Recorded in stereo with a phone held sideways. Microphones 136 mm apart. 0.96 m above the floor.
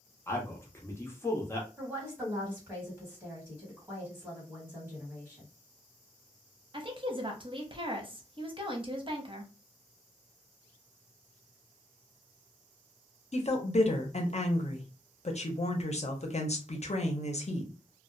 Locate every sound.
0.3 s a man speaking: 20° left (ahead or behind), 0.7 m
1.8 s a woman speaking: 15° right (ahead or behind), 1.5 m
6.7 s a woman speaking: 35° right (ahead or behind), 0.7 m
13.3 s a woman speaking: 55° left (ahead or behind), 0.6 m